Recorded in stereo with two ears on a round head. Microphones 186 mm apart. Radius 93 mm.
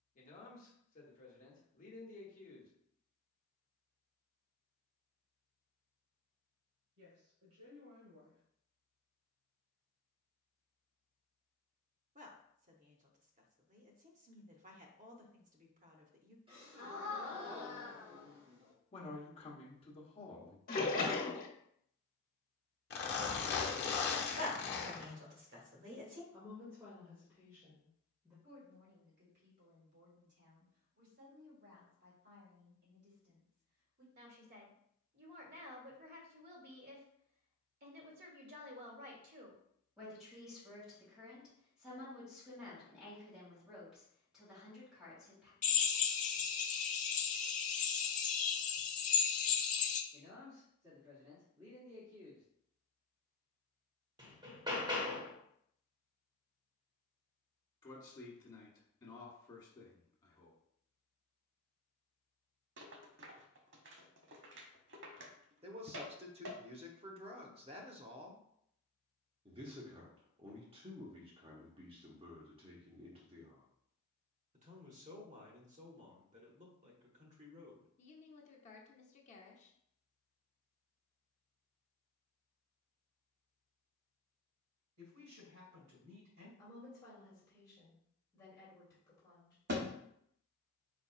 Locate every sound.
0.1 s a man speaking: 40° left (ahead or behind), 1.3 m
7.0 s a woman speaking: 55° right (ahead or behind), 1.3 m
12.2 s a woman speaking: 35° right (ahead or behind), 0.8 m
16.5 s a gasp: 30° right (ahead or behind), 2.5 m
18.9 s a man speaking: 30° left (ahead or behind), 1.4 m
20.7 s a splash: 45° left (ahead or behind), 1.3 m
22.9 s a zipper: 55° left (ahead or behind), 1.0 m
24.4 s a woman speaking: 60° right (ahead or behind), 1.8 m
26.3 s a woman speaking: 15° right (ahead or behind), 1.6 m
28.4 s a woman speaking: 50° right (ahead or behind), 2.5 m
34.1 s a woman speaking: 50° right (ahead or behind), 1.7 m
40.0 s a woman speaking: 5° right (ahead or behind), 2.5 m
45.6 s a drill: 35° left (ahead or behind), 0.7 m
50.1 s a man speaking: 20° right (ahead or behind), 1.5 m
54.2 s hammering: 20° right (ahead or behind), 0.9 m
57.8 s a man speaking: 20° left (ahead or behind), 1.3 m
62.8 s a rattle: 60° right (ahead or behind), 0.7 m
65.6 s a man speaking: 30° right (ahead or behind), 0.7 m
69.5 s a man speaking: 25° right (ahead or behind), 0.8 m
74.5 s a man speaking: 35° right (ahead or behind), 1.1 m
78.0 s a woman speaking: 35° left (ahead or behind), 0.8 m
85.0 s a woman speaking: 70° right (ahead or behind), 2 m
86.6 s a woman speaking: 15° left (ahead or behind), 2 m
89.7 s a thud: 55° right (ahead or behind), 1.2 m